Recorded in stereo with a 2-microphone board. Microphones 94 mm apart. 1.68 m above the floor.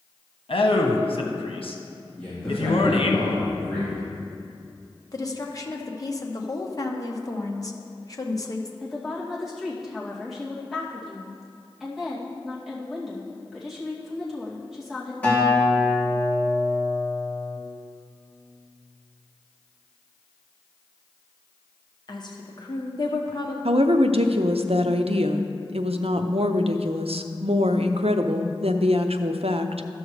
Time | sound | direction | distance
0.5 | a man speaking | 65° left (ahead or behind) | 1.1 m
2.2 | a man speaking | 10° left (ahead or behind) | 3 m
5.1 | a woman speaking | 35° left (ahead or behind) | 1.0 m
8.8 | a woman speaking | centre (ahead or behind) | 2.5 m
15.2 | a guitar | 15° left (ahead or behind) | 2.5 m
22.1 | a woman speaking | 45° left (ahead or behind) | 0.8 m
23.6 | a woman speaking | 80° right | 0.5 m